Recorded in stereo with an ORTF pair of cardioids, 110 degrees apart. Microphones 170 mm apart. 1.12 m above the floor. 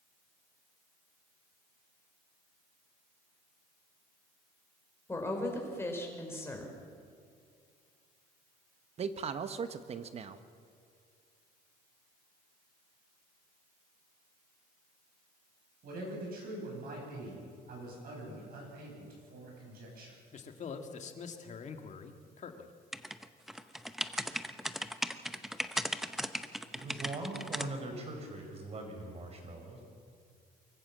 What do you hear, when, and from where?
5.1 s a woman speaking: 15° left, 4.5 m
9.0 s a man speaking: 40° right, 1.1 m
15.8 s a man speaking: 60° right, 9 m
20.3 s a man speaking: 45° left, 2.0 m
22.9 s writing: straight ahead, 0.8 m
26.7 s a man speaking: 40° right, 5 m